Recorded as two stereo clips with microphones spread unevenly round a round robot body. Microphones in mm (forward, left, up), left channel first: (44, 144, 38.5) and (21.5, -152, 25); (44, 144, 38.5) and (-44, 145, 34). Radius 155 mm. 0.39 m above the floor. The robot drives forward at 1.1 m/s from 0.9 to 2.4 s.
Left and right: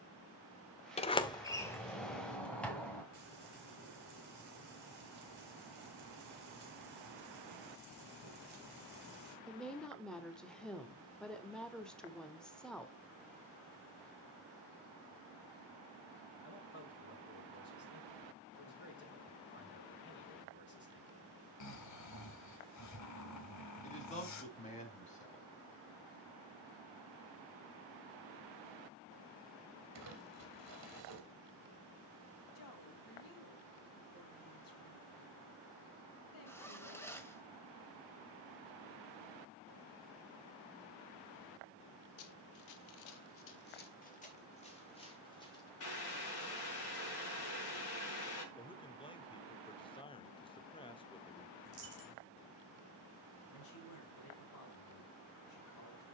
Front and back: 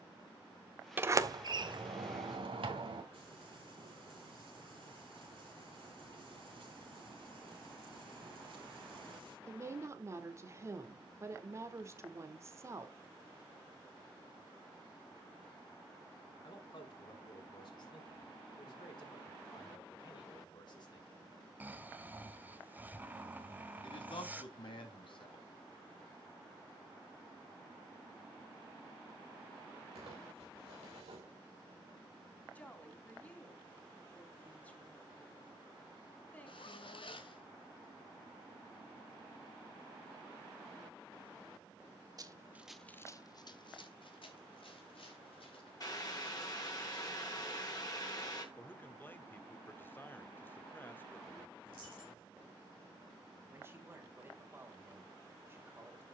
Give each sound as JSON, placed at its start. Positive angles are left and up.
{"t": 1.0, "sound": "a sliding door", "azimuth_deg": 140, "distance_m": 0.7}
{"t": 3.1, "sound": "frying", "azimuth_deg": -150, "distance_m": 5.0}
{"t": 9.5, "sound": "a woman speaking", "azimuth_deg": 175, "distance_m": 0.9}
{"t": 16.4, "sound": "a man speaking", "azimuth_deg": 35, "distance_m": 5.5}
{"t": 21.6, "sound": "snoring", "azimuth_deg": 110, "distance_m": 1.6}
{"t": 23.8, "sound": "a man speaking", "azimuth_deg": 20, "distance_m": 4.0}
{"t": 29.9, "sound": "crumpling", "azimuth_deg": -135, "distance_m": 3.0}
{"t": 32.5, "sound": "a woman speaking", "azimuth_deg": 75, "distance_m": 3.0}
{"t": 36.5, "sound": "a zipper", "azimuth_deg": 5, "distance_m": 1.5}
{"t": 42.2, "sound": "running footsteps", "azimuth_deg": 130, "distance_m": 1.1}
{"t": 45.8, "sound": "boiling", "azimuth_deg": 45, "distance_m": 4.0}
{"t": 48.5, "sound": "a man speaking", "azimuth_deg": 35, "distance_m": 1.1}
{"t": 51.6, "sound": "a dropped coin", "azimuth_deg": -150, "distance_m": 4.0}
{"t": 53.5, "sound": "a man speaking", "azimuth_deg": 125, "distance_m": 2.5}